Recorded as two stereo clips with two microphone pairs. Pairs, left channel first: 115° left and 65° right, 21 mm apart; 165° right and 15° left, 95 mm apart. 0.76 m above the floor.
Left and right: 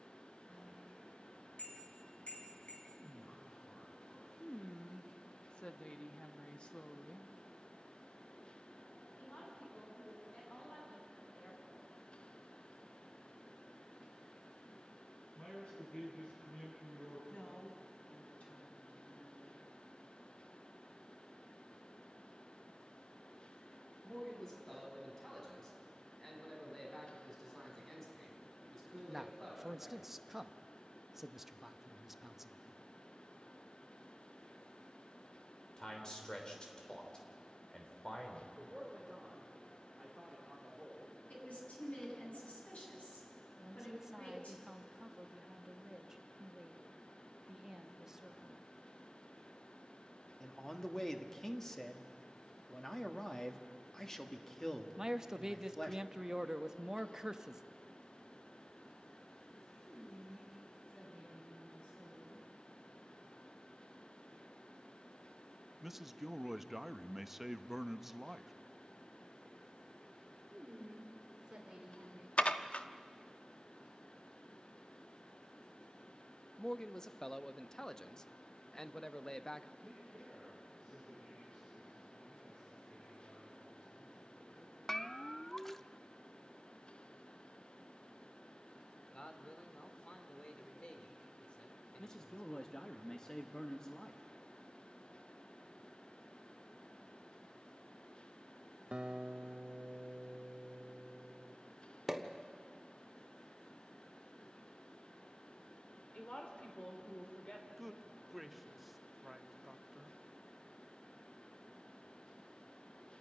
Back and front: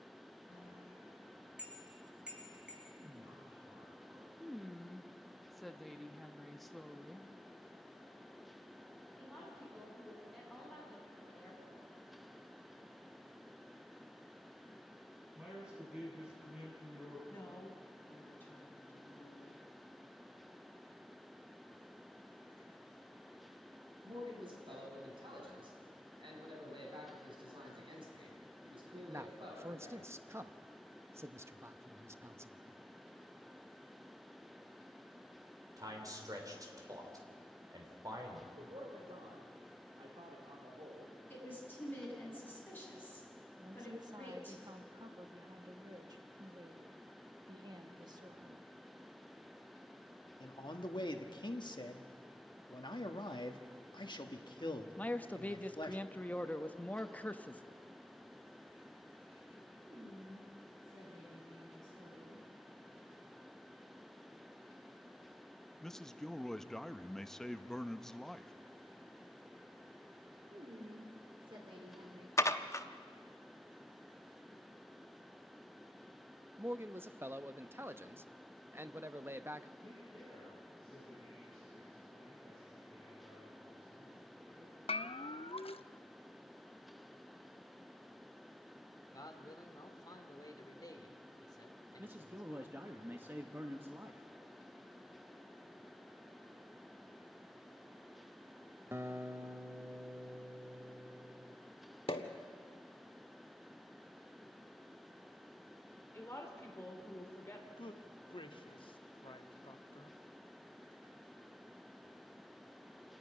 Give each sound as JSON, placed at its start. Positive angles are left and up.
{"t": 0.5, "sound": "a bicycle bell", "azimuth_deg": 95, "distance_m": 4.5}
{"t": 2.9, "sound": "a man speaking", "azimuth_deg": 70, "distance_m": 7.0}
{"t": 4.4, "sound": "a woman speaking", "azimuth_deg": 105, "distance_m": 1.1}
{"t": 9.2, "sound": "a woman speaking", "azimuth_deg": 105, "distance_m": 7.5}
{"t": 15.3, "sound": "a man speaking", "azimuth_deg": 95, "distance_m": 7.5}
{"t": 17.3, "sound": "a woman speaking", "azimuth_deg": 125, "distance_m": 4.5}
{"t": 24.0, "sound": "a man speaking", "azimuth_deg": 45, "distance_m": 5.0}
{"t": 29.1, "sound": "a man speaking", "azimuth_deg": -5, "distance_m": 0.7}
{"t": 35.8, "sound": "a man speaking", "azimuth_deg": 65, "distance_m": 3.5}
{"t": 38.6, "sound": "a man speaking", "azimuth_deg": 20, "distance_m": 2.5}
{"t": 41.3, "sound": "a woman speaking", "azimuth_deg": 125, "distance_m": 7.0}
{"t": 43.6, "sound": "a woman speaking", "azimuth_deg": -5, "distance_m": 1.4}
{"t": 50.4, "sound": "a man speaking", "azimuth_deg": 180, "distance_m": 1.4}
{"t": 55.0, "sound": "a man speaking", "azimuth_deg": -105, "distance_m": 0.9}
{"t": 59.8, "sound": "a woman speaking", "azimuth_deg": 70, "distance_m": 9.5}
{"t": 65.8, "sound": "a man speaking", "azimuth_deg": -95, "distance_m": 0.6}
{"t": 70.5, "sound": "a woman speaking", "azimuth_deg": -10, "distance_m": 2.5}
{"t": 72.4, "sound": "dishes clattering", "azimuth_deg": 135, "distance_m": 0.7}
{"t": 76.6, "sound": "a man speaking", "azimuth_deg": 65, "distance_m": 0.5}
{"t": 79.8, "sound": "a man speaking", "azimuth_deg": 105, "distance_m": 8.0}
{"t": 84.9, "sound": "a bell", "azimuth_deg": -170, "distance_m": 0.6}
{"t": 89.1, "sound": "a man speaking", "azimuth_deg": 145, "distance_m": 1.9}
{"t": 92.0, "sound": "a man speaking", "azimuth_deg": 75, "distance_m": 0.9}
{"t": 98.9, "sound": "a guitar", "azimuth_deg": -45, "distance_m": 0.7}
{"t": 102.1, "sound": "a pop", "azimuth_deg": -150, "distance_m": 1.3}
{"t": 106.1, "sound": "a woman speaking", "azimuth_deg": 130, "distance_m": 3.0}
{"t": 107.8, "sound": "a man speaking", "azimuth_deg": -150, "distance_m": 1.1}